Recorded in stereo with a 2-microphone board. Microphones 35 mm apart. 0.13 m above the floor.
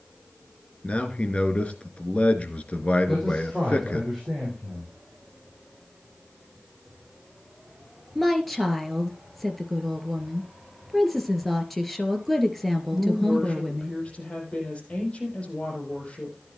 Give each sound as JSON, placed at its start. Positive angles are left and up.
{"t": 0.8, "sound": "a man speaking", "side_deg": 35, "distance_m": 2.0}
{"t": 3.1, "sound": "a man speaking", "side_deg": 0, "distance_m": 5.5}
{"t": 8.2, "sound": "a woman speaking", "side_deg": 5, "distance_m": 2.0}
{"t": 12.9, "sound": "a woman speaking", "side_deg": 35, "distance_m": 5.5}